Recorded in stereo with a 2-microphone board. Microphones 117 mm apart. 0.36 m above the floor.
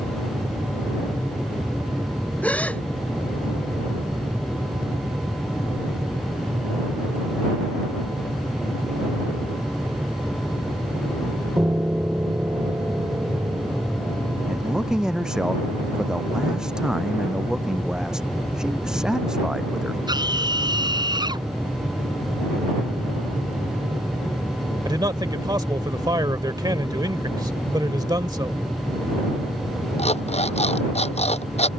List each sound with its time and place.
2.4 s a gasp: 10° left (ahead or behind)
11.6 s a piano: 15° right (ahead or behind)
14.5 s a man speaking: 5° right (ahead or behind)
20.1 s a scream: 40° right (ahead or behind)
24.9 s a man speaking: 35° right (ahead or behind)
30.0 s an alarm clock: 65° left (ahead or behind)